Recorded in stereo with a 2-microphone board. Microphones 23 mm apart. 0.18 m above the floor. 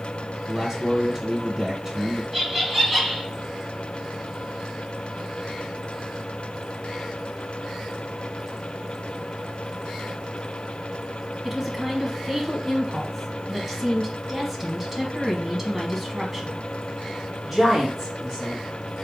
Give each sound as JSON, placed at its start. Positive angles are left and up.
{"t": 0.5, "sound": "a man speaking", "side_deg": -20, "distance_m": 1.6}
{"t": 2.3, "sound": "laughter", "side_deg": -15, "distance_m": 1.3}
{"t": 11.4, "sound": "a woman speaking", "side_deg": -15, "distance_m": 1.3}
{"t": 17.4, "sound": "a woman speaking", "side_deg": -10, "distance_m": 2.0}